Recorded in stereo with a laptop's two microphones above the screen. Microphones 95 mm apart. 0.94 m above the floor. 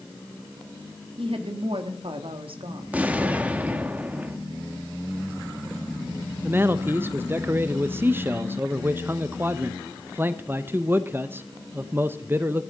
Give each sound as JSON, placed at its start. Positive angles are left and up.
{"t": 1.2, "sound": "a woman speaking", "side_deg": -75, "distance_m": 1.6}
{"t": 2.9, "sound": "an explosion", "side_deg": -15, "distance_m": 1.4}
{"t": 6.4, "sound": "a man speaking", "side_deg": -25, "distance_m": 0.7}